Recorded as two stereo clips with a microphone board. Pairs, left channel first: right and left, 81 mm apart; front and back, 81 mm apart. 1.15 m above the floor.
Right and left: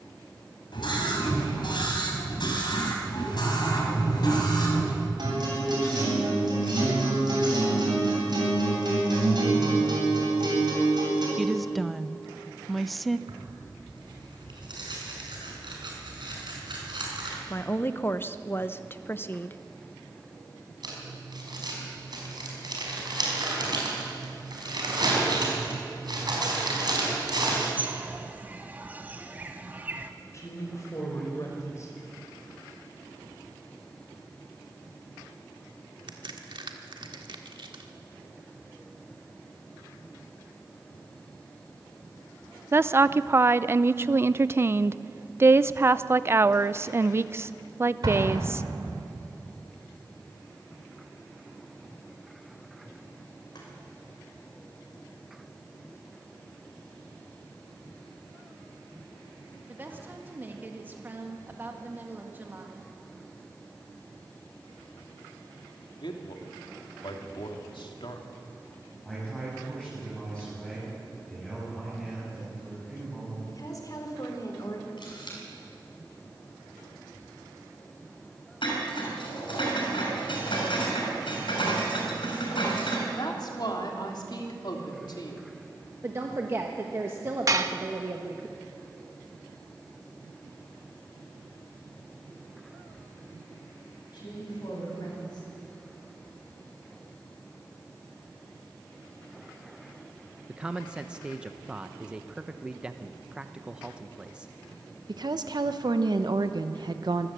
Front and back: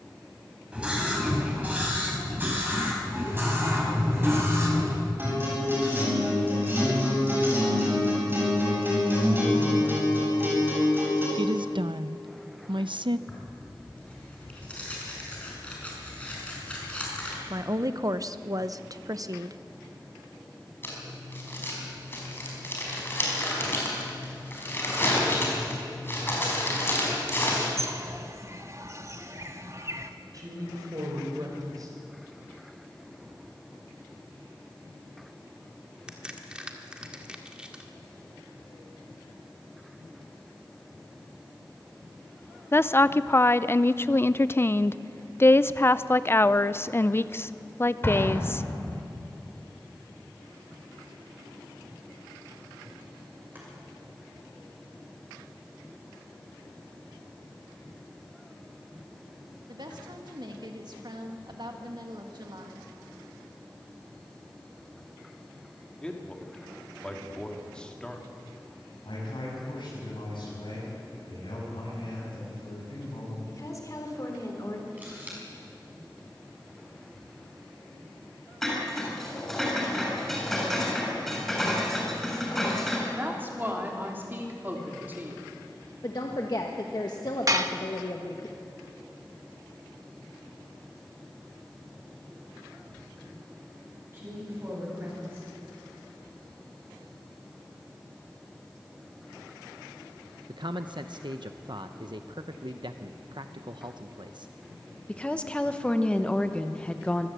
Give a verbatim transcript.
It is done. My sin. My only course was to proceed. Thus occupied and mutually entertained, days passed like hours and weeks like days. The best time to make it is from about the middle of July. It was like a board start. I tried to push the device away. It held my hand for a few moments. Has California an ordinance? That's why I speak openly to you. But don't forget that there is still a possibility of recoup. Moving forward, friends. The common sense stage of thought is a perfectly definite, practical halting place. Because California and Oregon had gone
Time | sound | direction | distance
0.7 | a scream | 105° right | 6 m
5.2 | a guitar | 115° left | 8 m
11.4 | a woman speaking | straight behind | 0.5 m
13.3 | tearing paper | 75° left | 5 m
17.5 | a woman speaking | 150° right | 0.7 m
20.8 | crumpling | 60° left | 5 m
27.8 | a bird | 150° left | 1.3 m
30.3 | a woman speaking | 140° right | 5 m
36.1 | a crack | 100° left | 1.6 m
42.7 | a woman speaking | 45° left | 0.5 m
48.0 | an explosion | 60° left | 2.5 m
53.5 | chopping | 115° right | 5.5 m
59.7 | a woman speaking | 155° left | 1.7 m
66.0 | a man speaking | 80° right | 2.5 m
69.0 | a man speaking | 5° left | 8 m
73.5 | a woman speaking | 50° right | 3.5 m
75.0 | a camera shutter | 110° right | 6.5 m
78.6 | dishes clattering | 90° right | 7 m
83.1 | a woman speaking | 115° right | 3 m
86.0 | a woman speaking | 35° left | 1.3 m
87.5 | dishes clattering | 135° left | 1.1 m
94.1 | a woman speaking | 120° right | 9.5 m
100.5 | a man speaking | 165° left | 0.7 m
105.1 | a woman speaking | 75° left | 1.1 m